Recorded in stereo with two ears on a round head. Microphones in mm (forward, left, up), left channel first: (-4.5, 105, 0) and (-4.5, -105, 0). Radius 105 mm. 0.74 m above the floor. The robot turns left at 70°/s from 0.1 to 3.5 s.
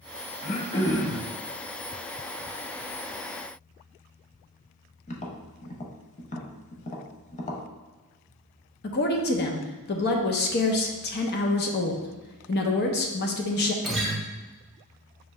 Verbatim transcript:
According to them, the blood was scarce ten hours old. In other words, must have been shed.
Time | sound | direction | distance
0.4 | throat clearing | 50° left | 0.8 m
5.1 | tapping | 30° left (ahead or behind) | 0.6 m
8.8 | a woman speaking | 45° left (ahead or behind) | 0.6 m
13.8 | a guitar | centre (ahead or behind) | 0.8 m